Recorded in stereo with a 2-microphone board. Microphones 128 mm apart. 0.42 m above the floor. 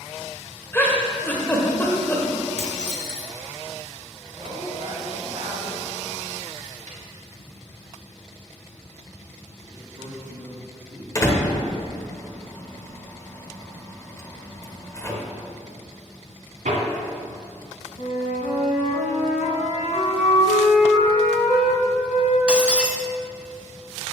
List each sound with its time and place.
0.7 s a giggle: 15° left (ahead or behind), 1.3 m
2.6 s dishes clattering: 65° left (ahead or behind), 1.4 m
4.3 s a woman speaking: 60° right (ahead or behind), 2.5 m
6.9 s a snare drum: 65° right (ahead or behind), 2.5 m
9.6 s a man speaking: 60° right (ahead or behind), 2.5 m
11.2 s a door slam: 25° left (ahead or behind), 1.1 m
16.6 s hammering: 85° right, 1.4 m
18.0 s a flute: 80° left, 2 m
22.5 s breaking glass: 10° right (ahead or behind), 1.4 m